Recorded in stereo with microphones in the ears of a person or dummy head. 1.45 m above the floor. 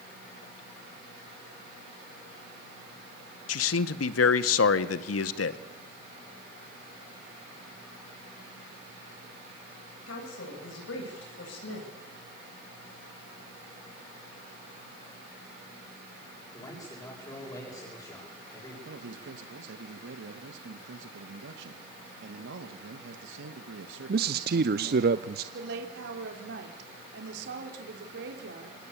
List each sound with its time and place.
3.5 s a man speaking: 85° left, 1.3 m
10.1 s a woman speaking: 85° left, 9 m
16.5 s a man speaking: 20° left (ahead or behind), 7.5 m
18.9 s a man speaking: 70° right (ahead or behind), 1.8 m
24.1 s a man speaking: 50° right (ahead or behind), 0.7 m
25.5 s a woman speaking: 60° right (ahead or behind), 4.5 m